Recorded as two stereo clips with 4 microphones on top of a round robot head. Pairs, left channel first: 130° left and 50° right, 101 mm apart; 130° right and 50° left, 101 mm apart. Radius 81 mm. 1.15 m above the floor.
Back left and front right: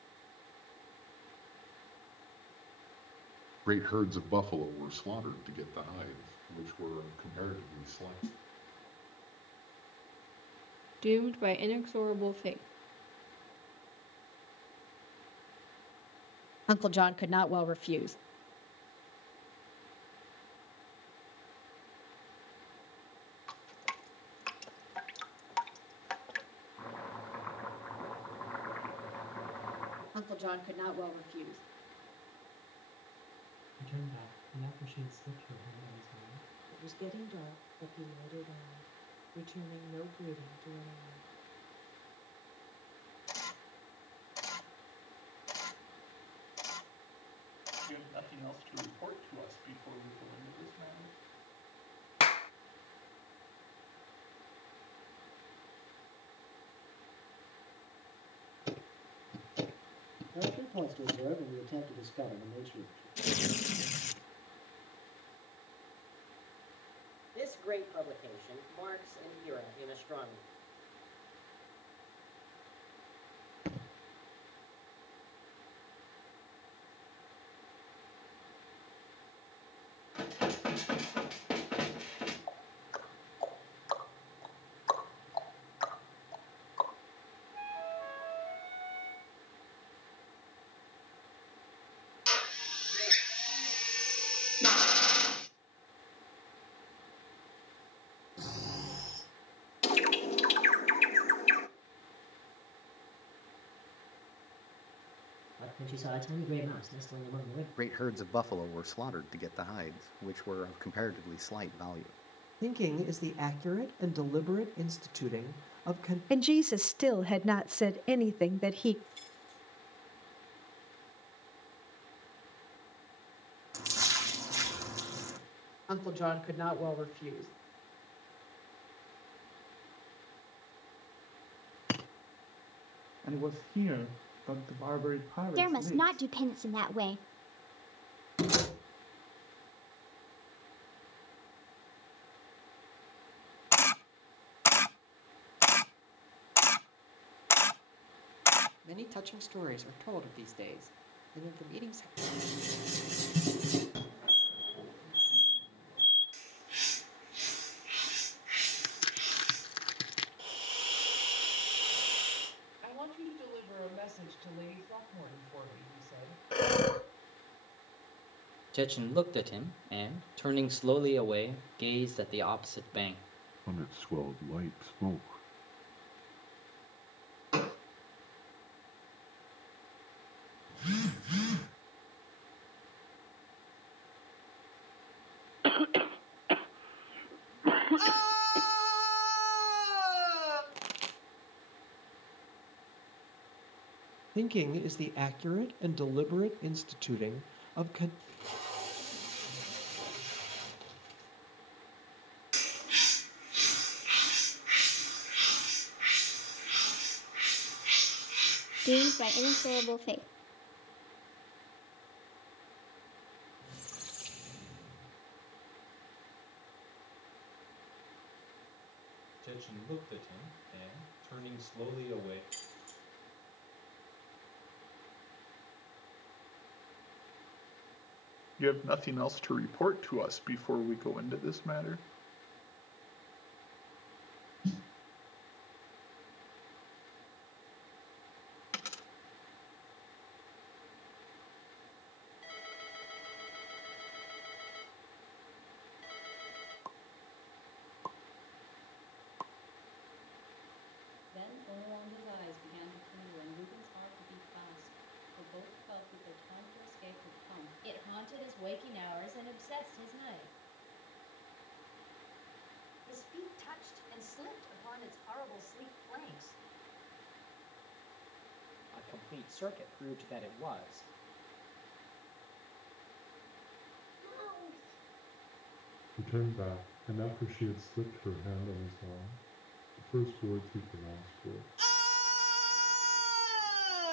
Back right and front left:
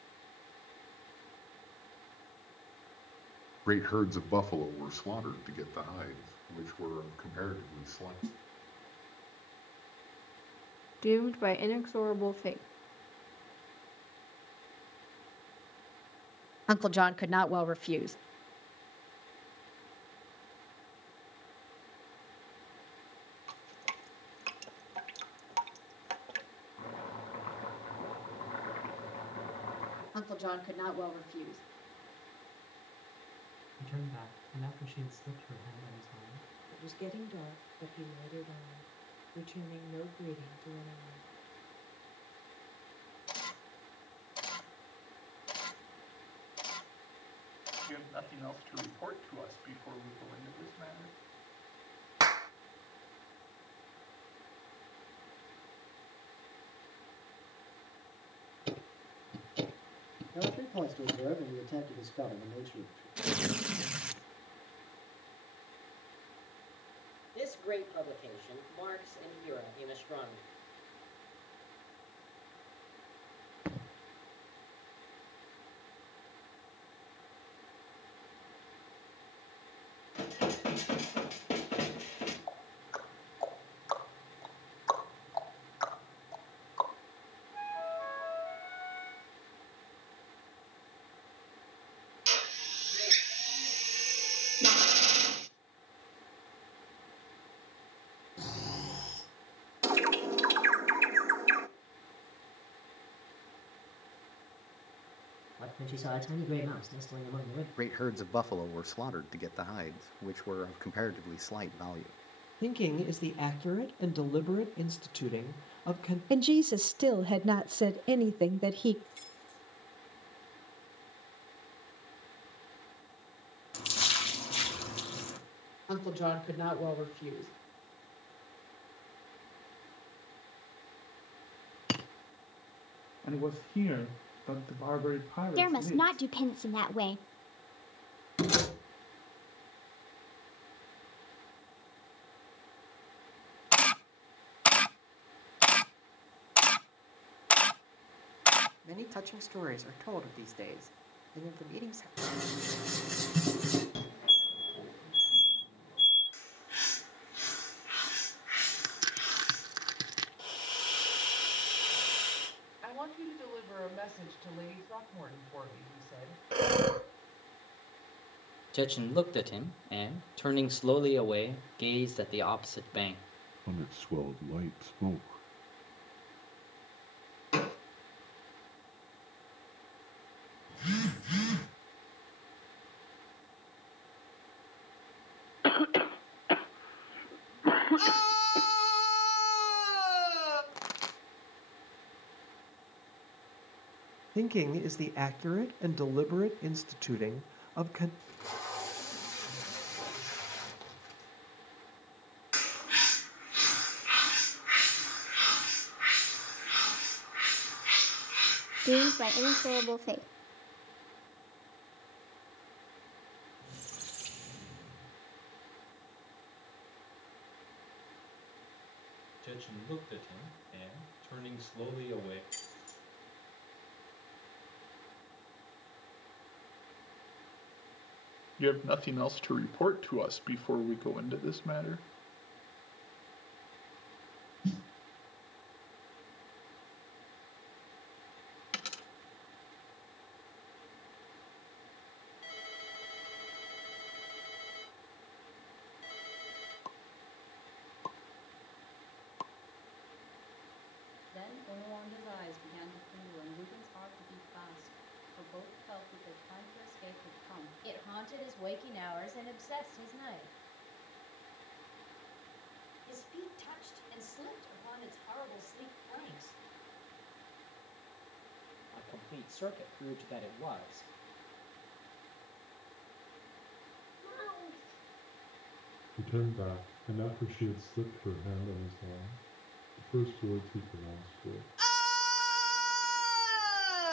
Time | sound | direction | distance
3.7 | a man speaking | 85° right | 0.9 m
8.2 | a snare drum | 95° left | 0.9 m
11.0 | a woman speaking | 65° right | 0.7 m
16.7 | a woman speaking | 145° left | 0.6 m
23.5 | dripping | 50° left | 1.0 m
26.8 | chopping | 150° right | 8 m
30.1 | a woman speaking | 80° right | 2.5 m
33.8 | a man speaking | 45° right | 4 m
36.7 | a woman speaking | 95° right | 3.5 m
43.3 | a camera shutter | 175° right | 1.3 m
47.9 | a man speaking | 55° right | 7.5 m
52.2 | a clap | 105° left | 0.5 m
58.7 | ticking | 10° left | 1.5 m
60.3 | a man speaking | 75° right | 7 m
63.2 | tearing paper | 130° left | 0.5 m
67.3 | a man speaking | 115° right | 3.5 m
73.7 | a thud | 25° right | 0.8 m
80.2 | dishes clattering | 130° right | 3 m
82.5 | ticking | straight behind | 1.8 m
87.5 | a flute | 60° right | 3 m
92.3 | a drill | 50° left | 0.9 m
98.4 | snoring | 105° right | 4.5 m
99.8 | a bird | 110° left | 0.6 m
105.6 | a man speaking | 95° right | 8.5 m
107.8 | a man speaking | straight behind | 0.8 m
112.6 | a man speaking | 105° right | 1.4 m
116.3 | a woman speaking | 30° left | 0.6 m
119.0 | keys jangling | 95° right | 8.5 m
123.7 | a splash | 105° right | 2.5 m
125.9 | a woman speaking | 145° right | 4 m
131.9 | breaking glass | 160° right | 1.3 m
133.2 | a man speaking | 100° right | 1.8 m
135.6 | a woman speaking | 95° right | 0.7 m
138.4 | a door slam | 110° right | 9 m
143.7 | a camera shutter | 165° left | 0.6 m
148.8 | a man speaking | 20° right | 1.4 m
152.2 | scissors | 45° right | 4 m
153.9 | a fire alarm | 115° right | 7.5 m
156.3 | a bird | 65° right | 1.1 m
158.8 | a crack | 95° left | 0.9 m
160.4 | a hiss | 85° right | 3 m
162.8 | a woman speaking | 55° right | 6.5 m
166.5 | breathing | 90° left | 0.6 m
168.7 | a man speaking | 90° right | 1.5 m
173.7 | a man speaking | 25° left | 0.5 m
177.5 | a gunshot | 100° right | 2.5 m
180.7 | a phone buzzing | 90° right | 3 m
185.6 | a cough | 85° right | 0.7 m
188.0 | a scream | 115° right | 3 m
190.7 | a pop | 70° right | 0.6 m
194.3 | a man speaking | 15° right | 1.0 m
198.2 | tape being pulled | 70° right | 3 m
202.5 | a bird | 55° right | 3 m
208.8 | a woman speaking | 110° left | 0.7 m
213.6 | a squeak | 30° left | 1.6 m
219.4 | a man speaking | 100° right | 5.5 m
222.5 | keys jangling | 80° right | 5.5 m
228.6 | a man speaking | 170° right | 1.2 m
234.6 | a snare drum | 90° right | 8 m
238.7 | a dropped coin | 165° right | 1.2 m
242.4 | a ringtone | 125° right | 7 m
246.8 | a pop | 115° right | 0.7 m
251.3 | a woman speaking | 70° right | 7 m
257.8 | a woman speaking | 75° right | 7.5 m
263.1 | a woman speaking | 155° right | 4 m
268.9 | a man speaking | 130° right | 1.6 m
274.2 | a child speaking | 90° right | 5 m
276.2 | a man speaking | 165° right | 3.5 m
281.8 | a scream | 50° right | 2.5 m